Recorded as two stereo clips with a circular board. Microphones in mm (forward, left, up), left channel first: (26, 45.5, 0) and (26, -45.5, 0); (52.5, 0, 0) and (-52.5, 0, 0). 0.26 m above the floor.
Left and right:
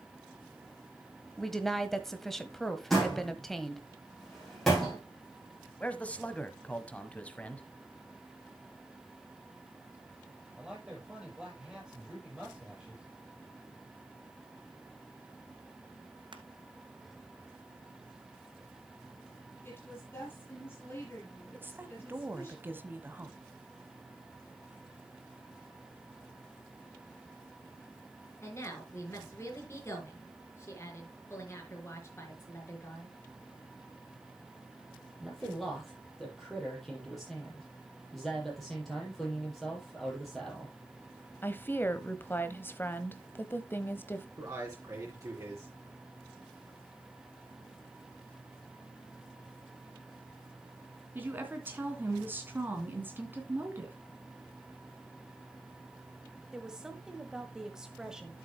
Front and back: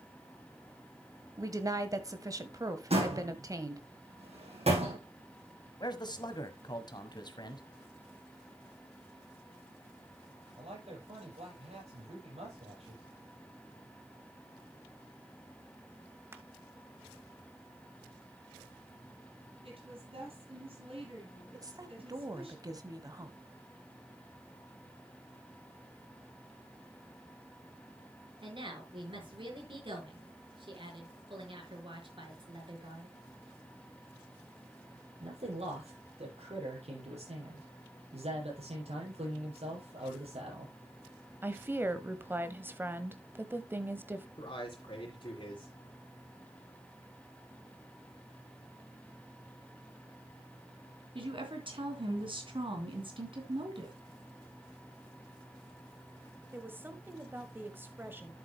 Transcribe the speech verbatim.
We denied that sufficient proof had been obtained. Where's the sluggard? Called Tom to his friend. I like their funny black hats and droopy mustaches. It was thus mislated. It's that door that gives me the hump. And now we must really be going, she added, pulling out her watch by its leather guard. Nothing loth, the critter came to a stand. Zeb at the same time flinging himself out of the saddle. I fear, replied his friend, that the thing is diff- Her eyes prayed to his. Did you ever tell him this strong, instinctive motive? There was something about the expression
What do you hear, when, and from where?
1.4 s a woman speaking: 175° left, 1.4 m
2.9 s a door slam: straight behind, 7.5 m
5.8 s a man speaking: 20° left, 1.4 m
10.6 s a man speaking: 170° right, 8 m
16.3 s crushing: 110° right, 1.1 m
19.6 s a woman speaking: 155° left, 6.5 m
21.5 s a woman speaking: 145° right, 1.3 m
28.4 s a woman speaking: 150° left, 4.5 m
35.2 s a man speaking: straight behind, 7.5 m
41.4 s a woman speaking: 130° left, 1.1 m
44.4 s a man speaking: 40° right, 3.5 m
51.1 s a woman speaking: 155° right, 3 m
56.5 s a woman speaking: 160° right, 1.1 m